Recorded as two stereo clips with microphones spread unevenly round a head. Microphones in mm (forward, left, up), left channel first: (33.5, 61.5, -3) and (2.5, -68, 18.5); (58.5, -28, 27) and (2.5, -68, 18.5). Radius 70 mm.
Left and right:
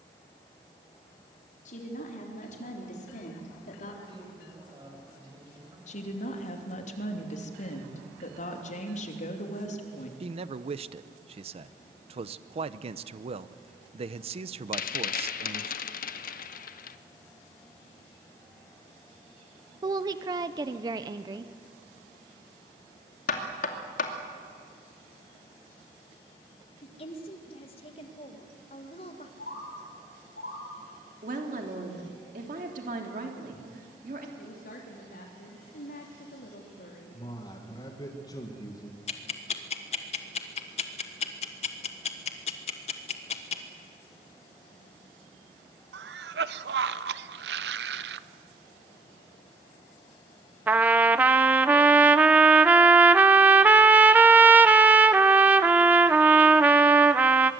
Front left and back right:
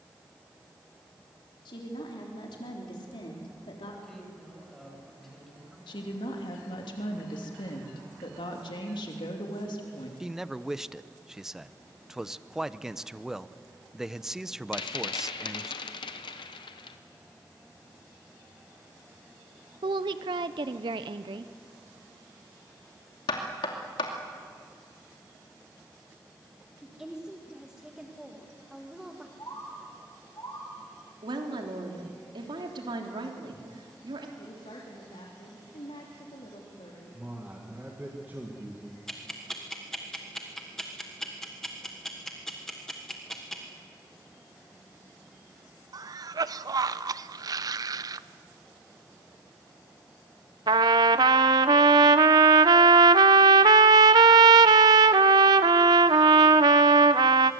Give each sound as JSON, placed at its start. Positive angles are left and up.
{"t": 1.6, "sound": "a woman speaking", "azimuth_deg": 45, "distance_m": 3.5}
{"t": 4.0, "sound": "a woman speaking", "azimuth_deg": -50, "distance_m": 8.5}
{"t": 5.9, "sound": "a woman speaking", "azimuth_deg": 45, "distance_m": 3.0}
{"t": 10.2, "sound": "a man speaking", "azimuth_deg": -60, "distance_m": 0.9}
{"t": 14.7, "sound": "a rattle", "azimuth_deg": 60, "distance_m": 1.0}
{"t": 19.8, "sound": "a woman speaking", "azimuth_deg": -170, "distance_m": 0.7}
{"t": 23.3, "sound": "knocking", "azimuth_deg": 55, "distance_m": 2.5}
{"t": 26.8, "sound": "a woman speaking", "azimuth_deg": 130, "distance_m": 1.9}
{"t": 29.4, "sound": "a bird", "azimuth_deg": 95, "distance_m": 4.0}
{"t": 31.2, "sound": "a woman speaking", "azimuth_deg": -145, "distance_m": 3.0}
{"t": 34.4, "sound": "a woman speaking", "azimuth_deg": 55, "distance_m": 2.5}
{"t": 37.1, "sound": "a man speaking", "azimuth_deg": 140, "distance_m": 1.9}
{"t": 39.1, "sound": "ticking", "azimuth_deg": 125, "distance_m": 1.3}
{"t": 45.9, "sound": "a cough", "azimuth_deg": -115, "distance_m": 1.0}
{"t": 50.7, "sound": "a trumpet", "azimuth_deg": -170, "distance_m": 0.5}